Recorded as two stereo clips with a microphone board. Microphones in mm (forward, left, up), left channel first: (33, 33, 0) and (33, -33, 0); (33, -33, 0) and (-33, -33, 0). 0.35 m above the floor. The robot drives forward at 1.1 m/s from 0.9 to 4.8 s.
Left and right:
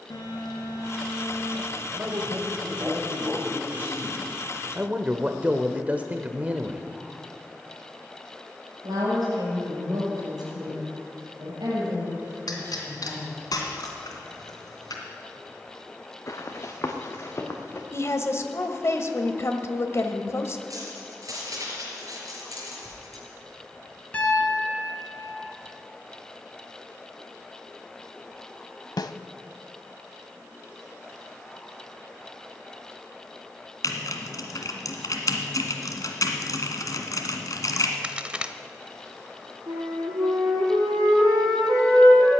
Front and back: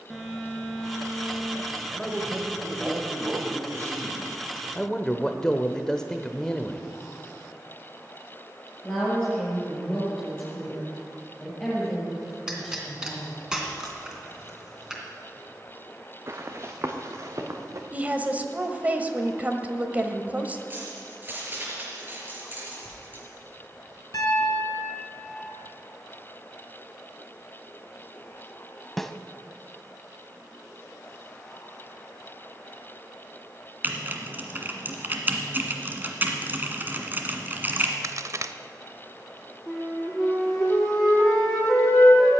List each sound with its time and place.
0.1 s a phone buzzing: 95° left, 4 m; by 2.9 s 125° left, 4.5 m
1.9 s a man speaking: 90° right, 2.0 m; by 4.7 s 155° right, 3.5 m
4.8 s a man speaking: 60° right, 0.8 m; by 6.8 s 65° right, 0.8 m
8.8 s a woman speaking: 75° right, 6 m
12.5 s a pop: 100° left, 2.5 m
16.3 s running footsteps: 130° left, 1.5 m; by 17.8 s 140° left, 2.5 m
17.9 s a woman speaking: 120° left, 1.3 m
20.7 s keys jangling: 120° right, 4.5 m
24.1 s a piano: 20° left, 2.5 m
29.0 s a snare drum: 85° left, 0.6 m
33.8 s typing on a keyboard: 120° left, 1.6 m
38.0 s a crack: 160° right, 0.6 m
39.7 s a flute: 85° right, 6 m